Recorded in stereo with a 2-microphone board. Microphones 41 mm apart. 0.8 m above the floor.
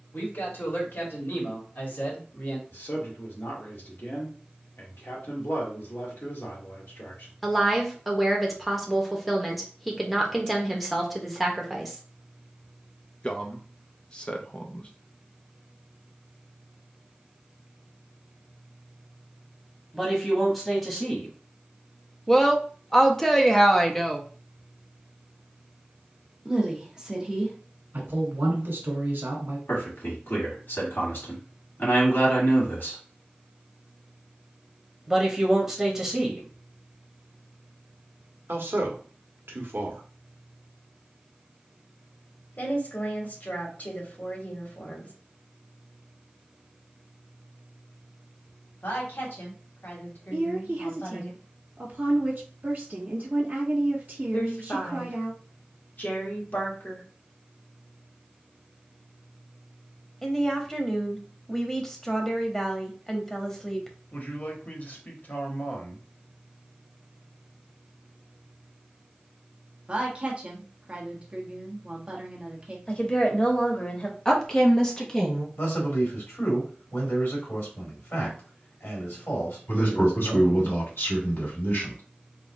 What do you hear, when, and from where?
0.1 s a man speaking: 70° left (ahead or behind), 2.5 m; by 2.6 s 50° left (ahead or behind), 1.5 m
2.7 s a man speaking: 70° left (ahead or behind), 2.0 m
7.4 s a woman speaking: 5° left (ahead or behind), 1.1 m
13.2 s a man speaking: 30° left (ahead or behind), 0.8 m
19.9 s a man speaking: 10° left (ahead or behind), 1.2 m
22.3 s a woman speaking: 10° left (ahead or behind), 0.8 m
26.4 s a woman speaking: 15° right (ahead or behind), 1.2 m
27.9 s a man speaking: 65° right (ahead or behind), 1.6 m
29.7 s a man speaking: 70° left (ahead or behind), 2 m
35.1 s a man speaking: 5° right (ahead or behind), 1.0 m
38.5 s a man speaking: 75° right (ahead or behind), 1.2 m
42.6 s a woman speaking: 55° left (ahead or behind), 1.9 m
48.8 s a woman speaking: 70° left (ahead or behind), 1.7 m
50.3 s a woman speaking: 45° right (ahead or behind), 1.5 m
54.3 s a woman speaking: 55° left (ahead or behind), 1.6 m
60.2 s a woman speaking: 15° left (ahead or behind), 1.0 m
64.1 s a man speaking: 50° left (ahead or behind), 1.3 m
69.9 s a woman speaking: 30° right (ahead or behind), 1.2 m
72.9 s a woman speaking: 35° left (ahead or behind), 1.2 m
74.2 s a woman speaking: 25° left (ahead or behind), 1.0 m
75.6 s a man speaking: 75° left (ahead or behind), 2.5 m
79.7 s a man speaking: 70° left (ahead or behind), 2.5 m